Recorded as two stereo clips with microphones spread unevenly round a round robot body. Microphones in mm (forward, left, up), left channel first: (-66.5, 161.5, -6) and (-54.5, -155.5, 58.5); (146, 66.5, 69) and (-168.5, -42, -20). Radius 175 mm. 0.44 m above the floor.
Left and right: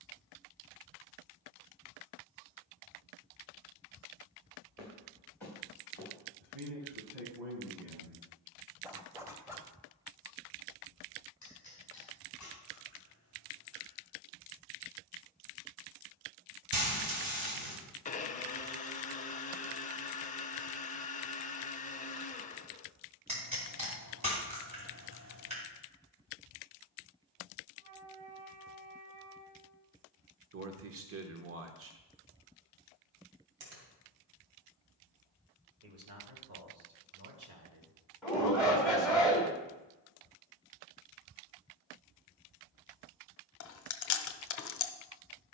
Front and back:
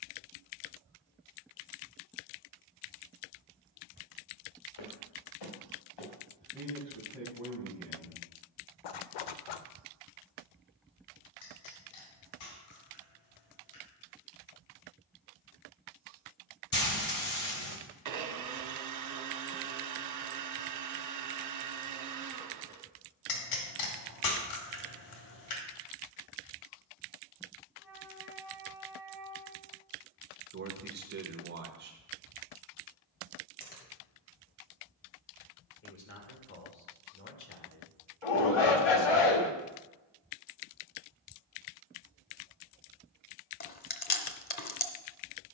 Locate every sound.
4.8 s footsteps: straight ahead, 4.5 m; by 6.1 s 10° left, 4.5 m
6.4 s a man speaking: 60° right, 2.5 m
8.8 s a zipper: 5° right, 0.7 m
11.4 s a pop: 5° left, 4.5 m
16.7 s frying: 45° right, 2.5 m
18.1 s a blender: 160° left, 0.9 m
23.3 s a pop: 10° right, 2.5 m
27.8 s a flute: 50° right, 4.5 m
30.5 s a man speaking: 135° right, 1.2 m
33.6 s a finger snap: 50° right, 3 m
35.8 s a man speaking: 40° right, 2 m
38.2 s a shout: 5° left, 2.5 m
43.6 s chewing: 90° left, 0.9 m